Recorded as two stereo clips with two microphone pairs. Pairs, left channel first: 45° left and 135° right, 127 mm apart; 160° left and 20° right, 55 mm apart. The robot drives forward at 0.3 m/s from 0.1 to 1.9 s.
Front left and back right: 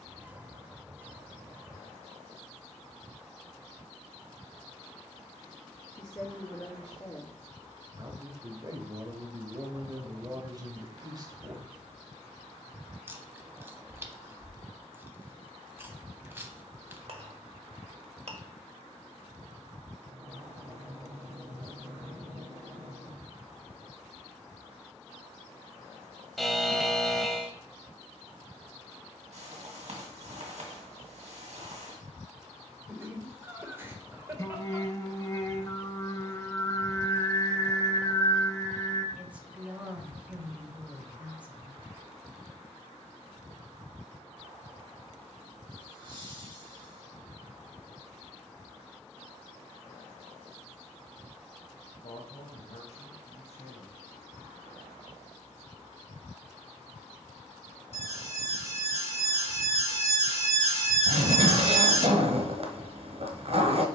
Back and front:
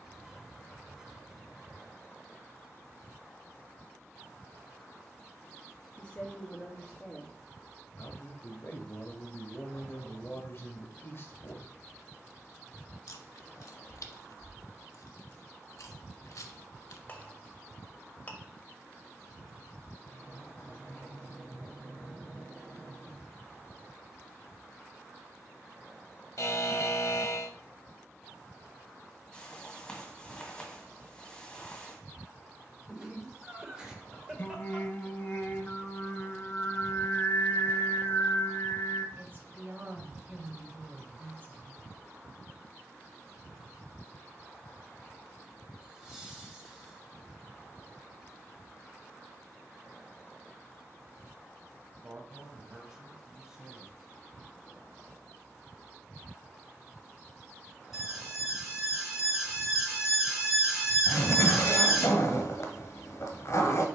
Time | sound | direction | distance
6.0 | a woman speaking | 90° left | 3.5 m
8.0 | a man speaking | straight behind | 1.2 m
13.1 | chewing | 150° left | 0.8 m
17.1 | a clink | 145° right | 1.1 m
20.1 | breathing | 65° right | 4 m
26.4 | a buzzer | 135° left | 0.7 m
29.3 | a whoosh | 125° right | 2 m
32.9 | laughter | 80° right | 1.6 m
34.4 | singing | 110° left | 0.7 m
39.2 | a woman speaking | 60° right | 1.5 m
45.8 | laughter | 95° right | 2 m
52.0 | a man speaking | 55° left | 1.7 m
57.9 | an alarm | 60° left | 3 m
61.1 | a zipper | 170° right | 1.3 m